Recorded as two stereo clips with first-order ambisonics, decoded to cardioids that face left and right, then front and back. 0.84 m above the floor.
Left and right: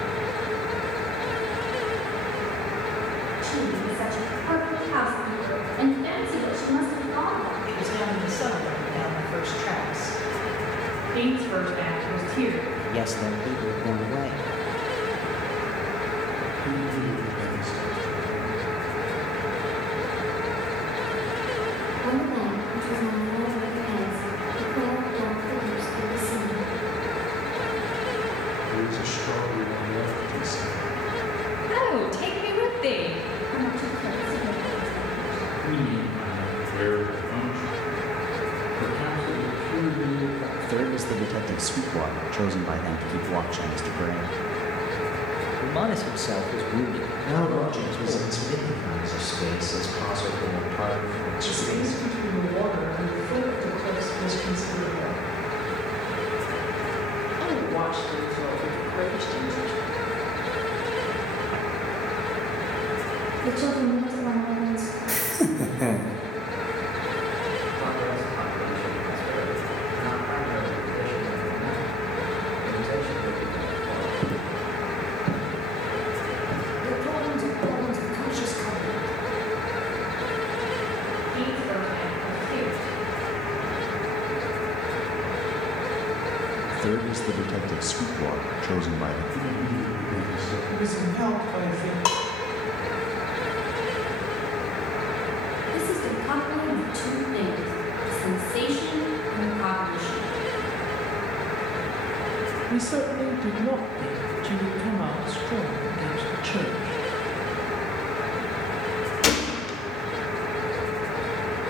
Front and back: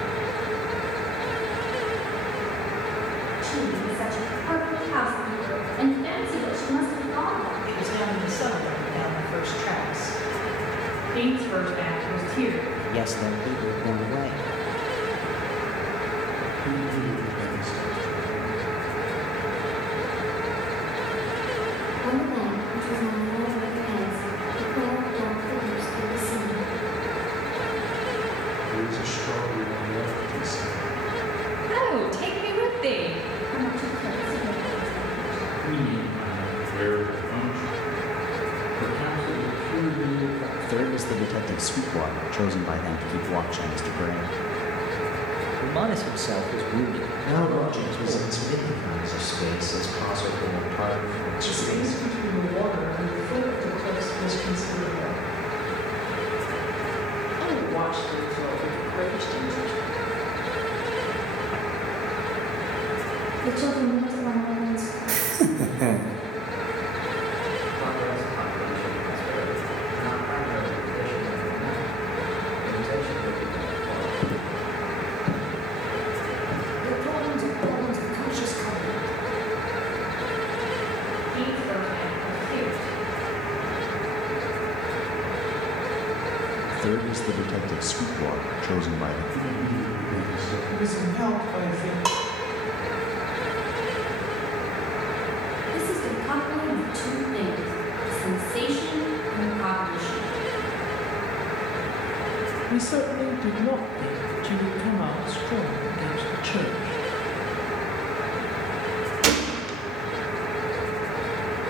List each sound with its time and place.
3.4 s a woman speaking: 105° right, 3.5 m; by 7.5 s 90° right, 6.5 m
7.7 s a man speaking: 30° left, 1.5 m
11.1 s a woman speaking: 90° right, 2.5 m
12.7 s a man speaking: 30° left, 0.5 m
16.6 s a man speaking: 150° right, 1.4 m
22.0 s a woman speaking: 55° right, 2.5 m
28.7 s a man speaking: 85° left, 1.1 m
31.7 s a woman speaking: 125° left, 1.0 m
33.5 s a woman speaking: 70° left, 1.4 m
35.6 s a man speaking: 65° left, 1.5 m
40.6 s a man speaking: 45° right, 0.6 m
45.6 s a man speaking: 140° left, 0.6 m
47.2 s a man speaking: 25° left, 1.3 m
51.5 s a woman speaking: 70° right, 2.5 m
57.4 s a woman speaking: 40° left, 1.2 m
63.4 s a woman speaking: 120° right, 1.0 m
65.1 s laughter: 175° right, 0.6 m
67.8 s a man speaking: 125° right, 2 m
74.2 s footsteps: 30° right, 1.0 m; by 77.8 s 70° right, 3 m
76.8 s a man speaking: 155° left, 1.2 m
81.3 s a woman speaking: 100° right, 3 m
86.7 s a man speaking: 40° left, 0.6 m
89.3 s a man speaking: 170° left, 1.6 m
90.7 s a woman speaking: 80° right, 1.8 m
92.0 s dishes clattering: 100° left, 1.1 m
95.7 s a woman speaking: 90° left, 1.8 m
102.7 s a woman speaking: 20° right, 0.8 m
109.2 s a gunshot: 140° left, 0.6 m